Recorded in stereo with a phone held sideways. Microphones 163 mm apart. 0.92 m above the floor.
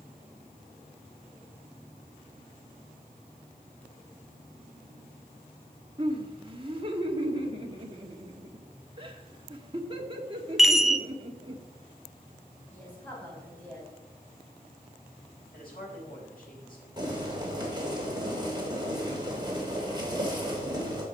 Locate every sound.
6.0 s laughter: 35° right (ahead or behind), 1.5 m
10.6 s a chime: centre (ahead or behind), 0.7 m
12.7 s a woman speaking: 10° left (ahead or behind), 5 m
15.5 s a man speaking: 65° left (ahead or behind), 5 m
17.0 s boiling: 30° right (ahead or behind), 3 m